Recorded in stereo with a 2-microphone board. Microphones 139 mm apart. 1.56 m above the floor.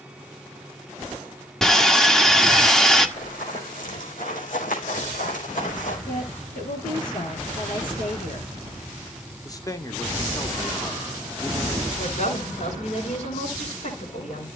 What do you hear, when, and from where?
1.6 s sawing: 5° left (ahead or behind), 1.4 m
3.2 s running footsteps: 75° left (ahead or behind), 5 m; by 6.0 s 70° left (ahead or behind), 5 m
6.1 s a woman speaking: 80° left, 5 m
9.4 s a man speaking: 25° left (ahead or behind), 1.1 m
12.0 s a woman speaking: 60° left (ahead or behind), 6 m